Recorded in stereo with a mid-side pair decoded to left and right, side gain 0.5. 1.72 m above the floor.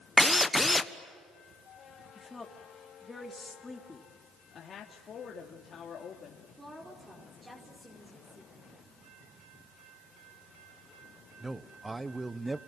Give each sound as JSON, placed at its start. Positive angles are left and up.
{"t": 0.2, "sound": "a drill", "azimuth_deg": 10, "distance_m": 1.4}
{"t": 2.1, "sound": "a woman speaking", "azimuth_deg": 20, "distance_m": 4.0}
{"t": 4.5, "sound": "a woman speaking", "azimuth_deg": 45, "distance_m": 3.0}
{"t": 6.6, "sound": "a woman speaking", "azimuth_deg": -10, "distance_m": 4.5}
{"t": 11.4, "sound": "a man speaking", "azimuth_deg": -20, "distance_m": 1.2}